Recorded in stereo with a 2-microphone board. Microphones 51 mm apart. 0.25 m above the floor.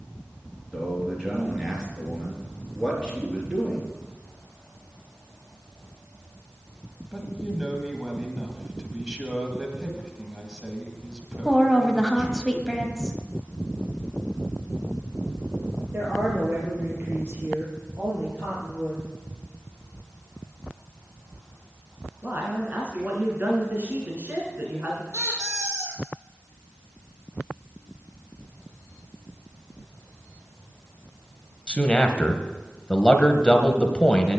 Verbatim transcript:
So the gentleman asked the woman what she was doing. But you know me well enough to be sure that everything I say is perfect. Pour over the hot sweetbreads. There are no evergreen trees here, only cottonwood. Well, I haven't asked you what you've done with the sheep and ships that you haven't. Soon after, the lugger doubled the point and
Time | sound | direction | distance
0.7 | a man speaking | 20° right (ahead or behind) | 3.5 m
7.1 | a man speaking | 15° right (ahead or behind) | 1.8 m
11.4 | a woman speaking | centre (ahead or behind) | 1.6 m
15.9 | a woman speaking | 45° right (ahead or behind) | 4.5 m
22.2 | a man speaking | 40° right (ahead or behind) | 2.5 m
25.1 | a squeak | 80° right | 3 m
31.7 | a man speaking | 20° left (ahead or behind) | 1.0 m